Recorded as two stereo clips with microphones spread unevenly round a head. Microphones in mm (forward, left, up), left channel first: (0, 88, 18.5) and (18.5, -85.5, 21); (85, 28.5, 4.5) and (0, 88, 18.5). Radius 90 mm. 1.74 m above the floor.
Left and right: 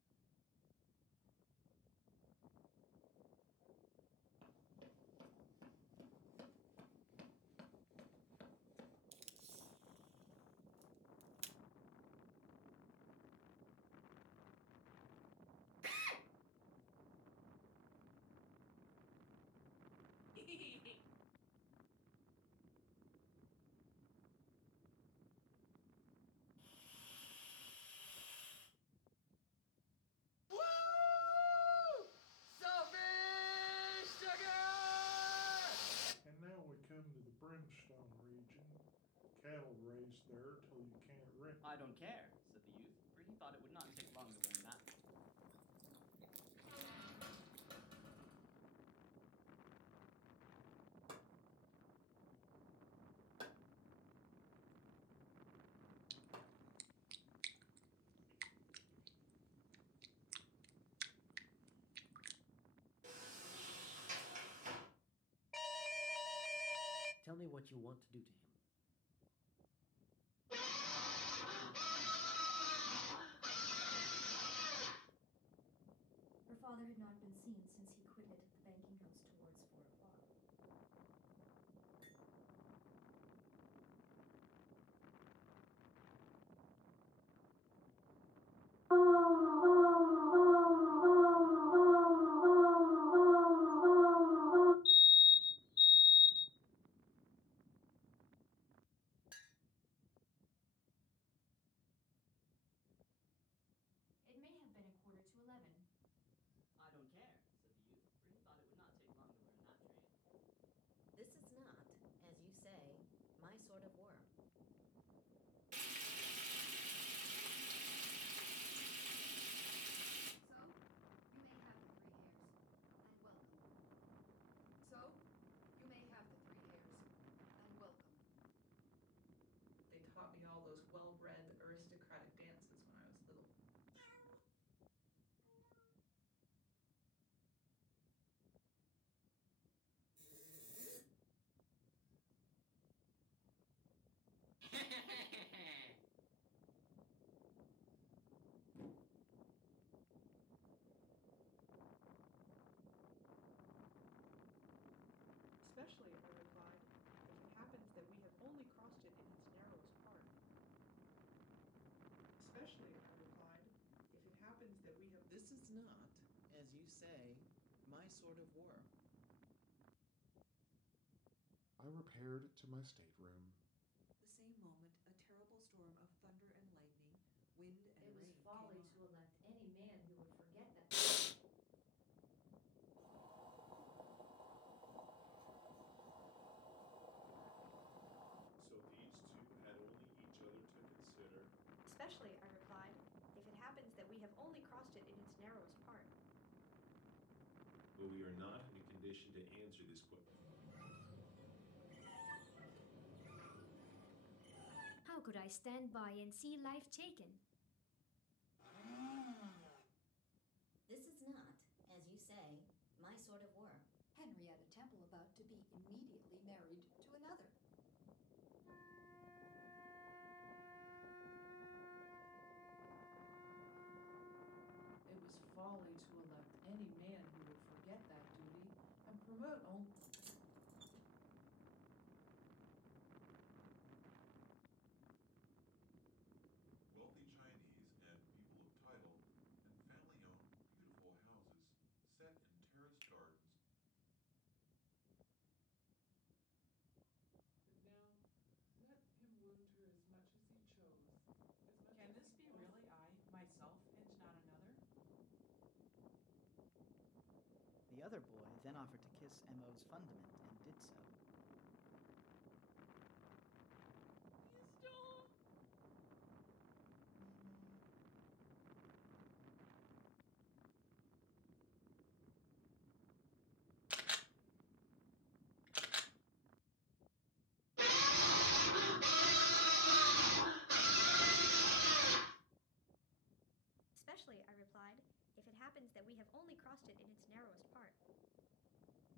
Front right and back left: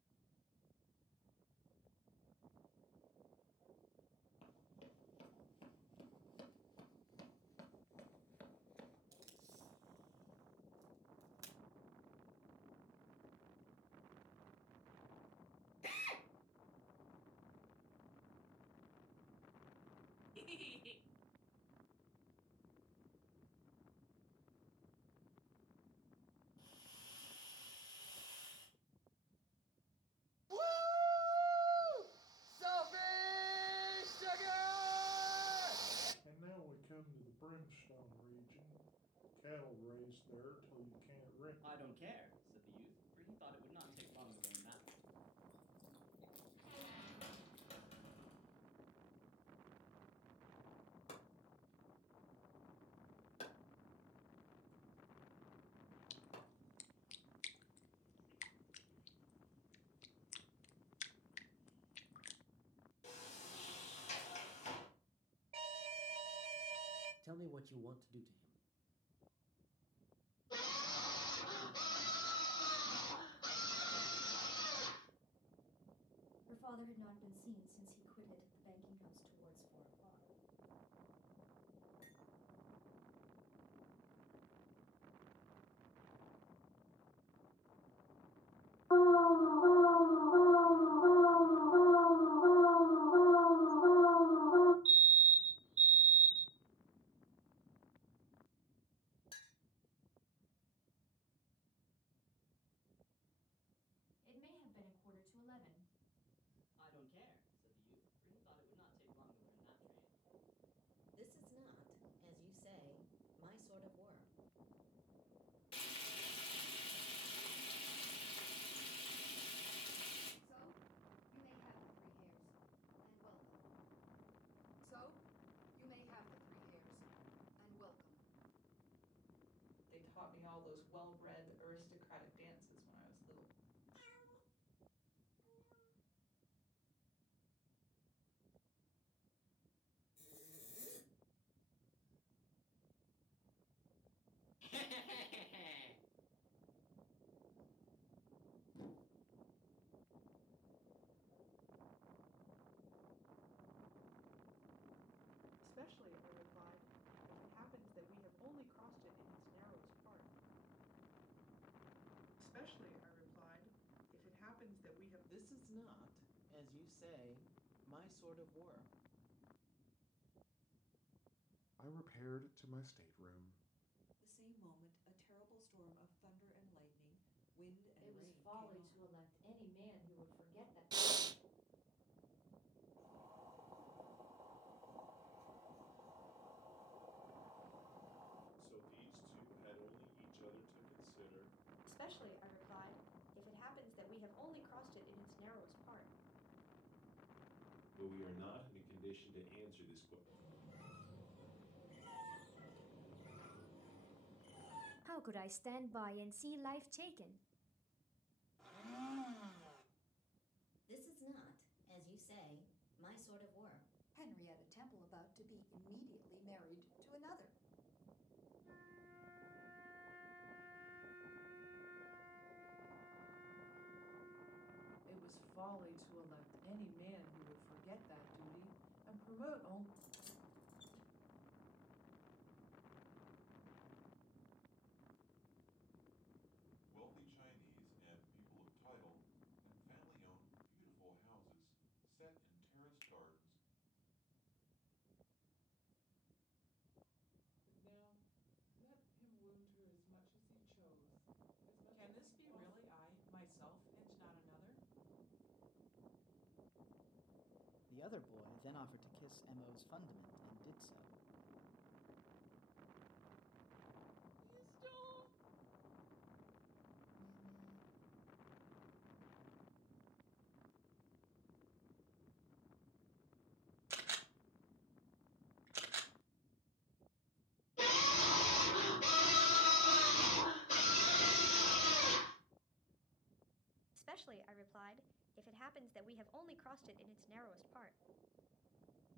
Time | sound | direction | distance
4.4 | running footsteps | 30° right | 3 m
9.1 | tape being pulled | 140° right | 0.5 m
15.8 | a drill | 90° right | 1.3 m
20.4 | a giggle | 55° left | 3.5 m
26.6 | a hiss | 15° left | 2.5 m
30.5 | a shout | 95° left | 0.8 m
36.2 | a man speaking | 5° left | 1.7 m
41.6 | a man speaking | 170° right | 1.4 m
43.8 | crushing | 95° right | 0.7 m
46.6 | a squeak | 25° right | 2.5 m
51.1 | chopping | 20° right | 3.5 m
56.1 | a splash | 50° right | 0.5 m
63.0 | a sliding door | 35° right | 1.8 m
65.5 | an alarm | 175° right | 0.6 m
67.2 | a man speaking | 175° left | 0.7 m
70.5 | a scream | 10° left | 3.5 m
76.5 | a woman speaking | 5° right | 3.5 m
82.0 | cutlery clinking | 20° right | 5 m
88.9 | an alarm | 5° right | 0.6 m
94.8 | a fire alarm | 165° left | 1.6 m
99.3 | a clink | straight ahead | 2.5 m
104.2 | a woman speaking | 10° right | 5.5 m
106.8 | a man speaking | 15° right | 5 m
111.2 | a woman speaking | 165° right | 1.3 m
115.7 | frying | 65° right | 1.8 m
120.4 | a woman speaking | 65° right | 1.4 m
124.8 | a woman speaking | 20° left | 3.5 m
129.9 | a woman speaking | 50° right | 4 m
133.9 | a cat meowing | 25° right | 4 m
140.2 | a zipper | 20° right | 5 m
144.6 | laughter | 50° right | 1.5 m
148.7 | a whoosh | 15° left | 1.3 m
155.6 | a woman speaking | 145° right | 0.9 m
162.4 | a woman speaking | 45° left | 5.5 m
165.3 | a woman speaking | 125° right | 0.9 m
171.8 | a man speaking | 85° right | 0.6 m
174.2 | a woman speaking | 50° right | 1.5 m
178.0 | a woman speaking | 40° right | 3.5 m
180.9 | breathing | 110° left | 0.6 m
183.0 | boiling | 150° right | 0.9 m
188.6 | a man speaking | 40° right | 4 m
191.9 | a woman speaking | 5° left | 2.5 m
198.0 | a man speaking | 80° right | 1.9 m
200.3 | a squeak | 45° right | 2.5 m
205.1 | a woman speaking | 80° left | 0.8 m
208.6 | a blender | 55° left | 1.9 m
210.9 | a woman speaking | 25° right | 3 m
214.2 | a woman speaking | 30° left | 2.0 m
218.6 | a flute | 130° left | 1.2 m
225.1 | a woman speaking | 25° left | 3.5 m
230.0 | keys jangling | 55° right | 0.8 m
236.9 | a man speaking | 65° right | 3.5 m
243.0 | a finger snap | 75° right | 0.5 m
247.7 | a woman speaking | 45° right | 4 m
251.9 | a woman speaking | 5° right | 5 m
257.9 | a man speaking | straight ahead | 0.6 m
264.4 | crying | 105° left | 0.6 m
267.2 | a phone buzzing | 10° left | 1.0 m
273.9 | a camera shutter | 165° right | 0.8 m
277.8 | a scream | 55° right | 3.5 m
284.0 | a woman speaking | 65° left | 0.8 m